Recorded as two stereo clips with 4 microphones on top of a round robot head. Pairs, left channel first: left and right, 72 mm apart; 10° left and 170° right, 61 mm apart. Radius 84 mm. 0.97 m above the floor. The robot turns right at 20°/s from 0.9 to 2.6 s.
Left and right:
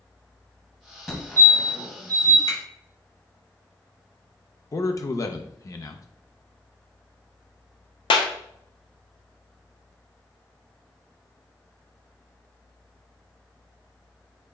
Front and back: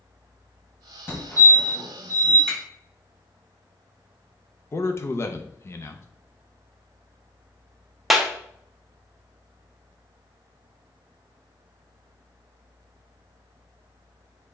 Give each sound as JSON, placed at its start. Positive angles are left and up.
{"t": 1.1, "sound": "a fire alarm", "azimuth_deg": 10, "distance_m": 1.9}
{"t": 2.5, "sound": "a finger snap", "azimuth_deg": 85, "distance_m": 2.5}
{"t": 4.7, "sound": "a man speaking", "azimuth_deg": 55, "distance_m": 0.6}
{"t": 8.1, "sound": "a clap", "azimuth_deg": 100, "distance_m": 0.6}